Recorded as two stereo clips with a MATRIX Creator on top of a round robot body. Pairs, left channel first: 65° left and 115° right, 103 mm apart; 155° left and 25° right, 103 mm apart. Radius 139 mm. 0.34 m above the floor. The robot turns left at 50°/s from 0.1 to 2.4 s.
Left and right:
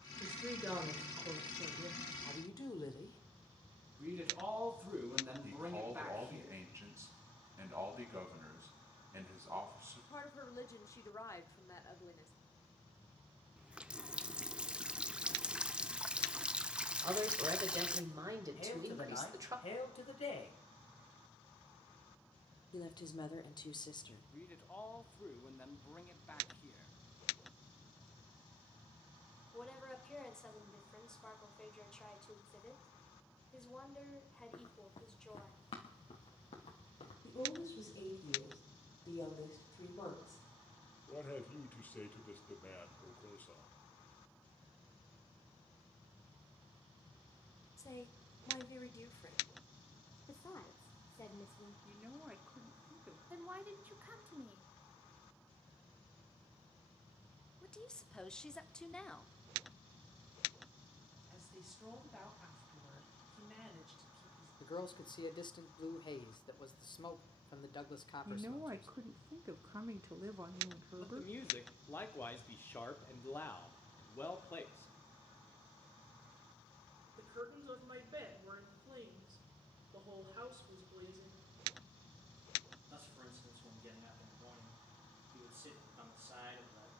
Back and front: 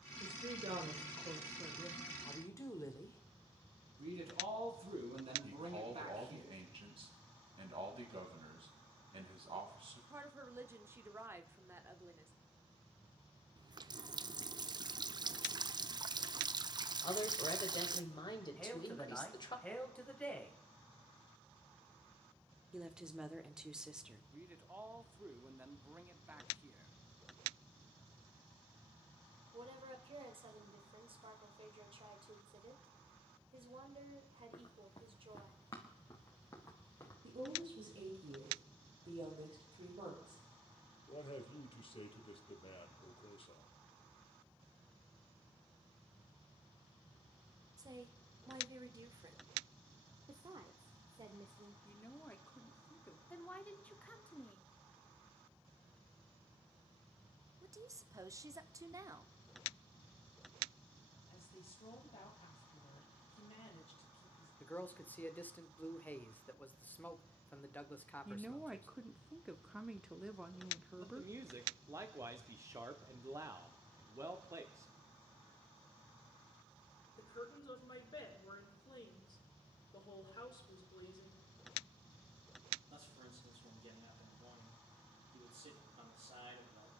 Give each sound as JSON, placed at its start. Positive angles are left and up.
{"t": 0.2, "sound": "a woman speaking", "azimuth_deg": -5, "distance_m": 2.5}
{"t": 2.2, "sound": "a woman speaking", "azimuth_deg": 115, "distance_m": 1.6}
{"t": 4.0, "sound": "a man speaking", "azimuth_deg": -40, "distance_m": 5.0}
{"t": 5.4, "sound": "a man speaking", "azimuth_deg": -50, "distance_m": 3.5}
{"t": 10.1, "sound": "a woman speaking", "azimuth_deg": 30, "distance_m": 1.4}
{"t": 13.6, "sound": "a running tap", "azimuth_deg": -35, "distance_m": 0.6}
{"t": 17.0, "sound": "a woman speaking", "azimuth_deg": -165, "distance_m": 2.0}
{"t": 18.6, "sound": "a man speaking", "azimuth_deg": 80, "distance_m": 2.5}
{"t": 22.7, "sound": "a woman speaking", "azimuth_deg": 55, "distance_m": 1.3}
{"t": 24.3, "sound": "a man speaking", "azimuth_deg": 20, "distance_m": 1.1}
{"t": 29.5, "sound": "a woman speaking", "azimuth_deg": -15, "distance_m": 1.8}
{"t": 34.5, "sound": "running footsteps", "azimuth_deg": 115, "distance_m": 2.0}
{"t": 37.2, "sound": "a woman speaking", "azimuth_deg": 10, "distance_m": 9.0}
{"t": 41.1, "sound": "a man speaking", "azimuth_deg": 140, "distance_m": 2.5}
{"t": 47.8, "sound": "a woman speaking", "azimuth_deg": 20, "distance_m": 1.6}
{"t": 50.3, "sound": "a woman speaking", "azimuth_deg": 15, "distance_m": 1.2}
{"t": 51.8, "sound": "a woman speaking", "azimuth_deg": -175, "distance_m": 1.5}
{"t": 53.3, "sound": "a woman speaking", "azimuth_deg": -150, "distance_m": 1.4}
{"t": 57.6, "sound": "a woman speaking", "azimuth_deg": -10, "distance_m": 0.9}
{"t": 61.3, "sound": "a woman speaking", "azimuth_deg": 160, "distance_m": 2.5}
{"t": 64.6, "sound": "a man speaking", "azimuth_deg": 90, "distance_m": 1.2}
{"t": 68.2, "sound": "a woman speaking", "azimuth_deg": -100, "distance_m": 0.9}
{"t": 71.0, "sound": "a man speaking", "azimuth_deg": 15, "distance_m": 1.1}
{"t": 77.2, "sound": "a woman speaking", "azimuth_deg": -155, "distance_m": 5.5}
{"t": 82.9, "sound": "a man speaking", "azimuth_deg": -45, "distance_m": 7.5}